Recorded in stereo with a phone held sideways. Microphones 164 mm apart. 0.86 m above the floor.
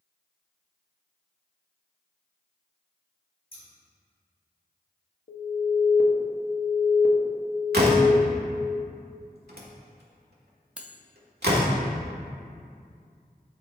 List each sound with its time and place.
3.5 s scissors: 35° left (ahead or behind), 2.0 m
5.3 s an alarm: 70° left (ahead or behind), 0.9 m
7.7 s a door slam: 85° right, 1.3 m
10.8 s cutlery clinking: 5° right (ahead or behind), 0.6 m